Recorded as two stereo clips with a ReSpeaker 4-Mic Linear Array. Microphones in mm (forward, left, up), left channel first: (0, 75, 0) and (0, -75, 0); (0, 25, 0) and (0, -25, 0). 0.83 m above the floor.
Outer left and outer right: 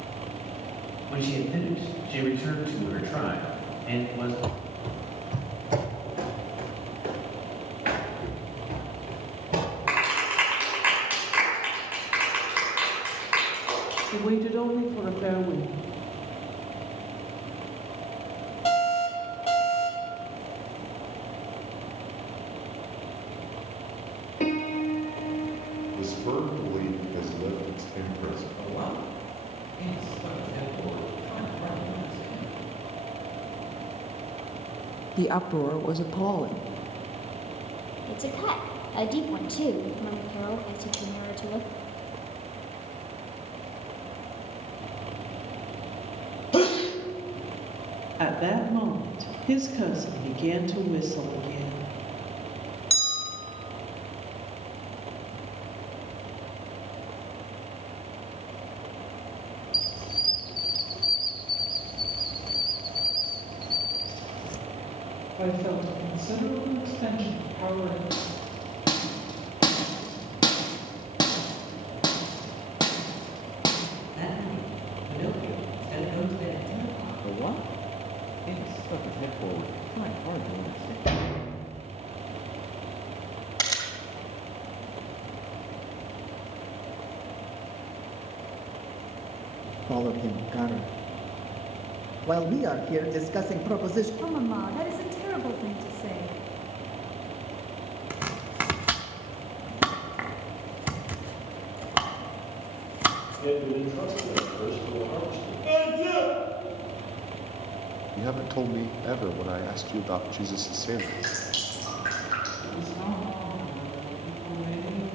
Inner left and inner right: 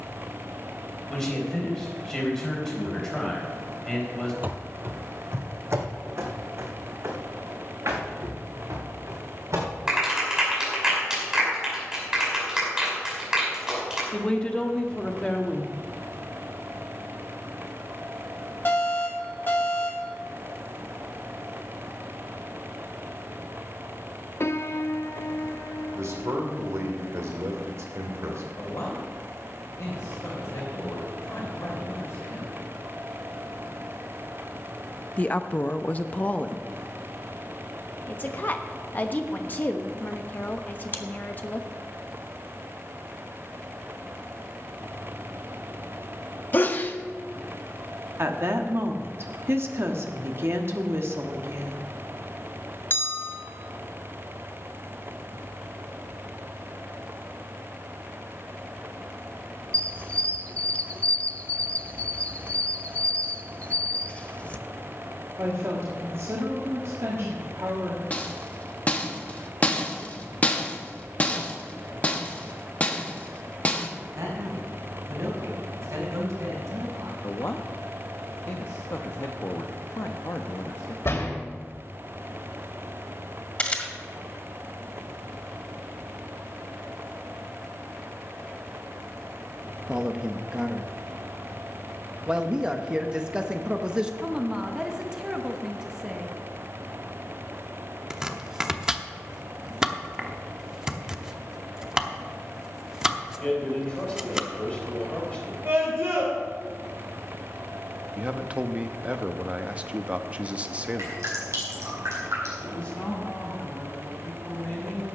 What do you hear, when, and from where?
1.1 s a man speaking: 10° left (ahead or behind), 4 m
4.4 s running footsteps: 35° right (ahead or behind), 1.1 m; by 9.7 s 70° right (ahead or behind), 6 m
9.9 s a clap: 10° right (ahead or behind), 5.5 m
14.1 s a woman speaking: 20° left (ahead or behind), 1.2 m
18.6 s an alarm: 40° left (ahead or behind), 2.0 m
24.4 s a piano: 55° left (ahead or behind), 0.5 m
25.9 s a man speaking: 65° right (ahead or behind), 2.5 m
28.6 s a man speaking: 75° left (ahead or behind), 4.5 m
35.2 s a woman speaking: 30° left (ahead or behind), 0.6 m
38.1 s a woman speaking: 35° left (ahead or behind), 1.0 m
40.9 s chewing: 40° right (ahead or behind), 0.8 m
46.5 s a sneeze: 40° left (ahead or behind), 1.2 m
48.2 s a woman speaking: 55° right (ahead or behind), 1.3 m
52.9 s a bell: 40° left (ahead or behind), 1.4 m
59.7 s a squeak: 30° left (ahead or behind), 0.6 m
65.4 s a woman speaking: 60° right (ahead or behind), 1.6 m
68.1 s a rattle: 30° left (ahead or behind), 1.2 m
74.2 s a man speaking: 85° right, 4.5 m
77.2 s a man speaking: 55° left (ahead or behind), 0.7 m
81.0 s a door slam: 60° left (ahead or behind), 3 m
83.6 s a camera shutter: 25° left (ahead or behind), 2.0 m
89.9 s a man speaking: 20° right (ahead or behind), 0.8 m
94.2 s a woman speaking: 15° right (ahead or behind), 1.0 m
98.1 s chopping: 10° right (ahead or behind), 0.8 m
103.4 s a man speaking: 25° left (ahead or behind), 4 m
105.7 s a scream: 55° right (ahead or behind), 2.5 m
108.2 s a man speaking: 30° right (ahead or behind), 0.7 m
111.0 s dripping: 70° right (ahead or behind), 5 m
112.6 s a woman speaking: 25° left (ahead or behind), 6.5 m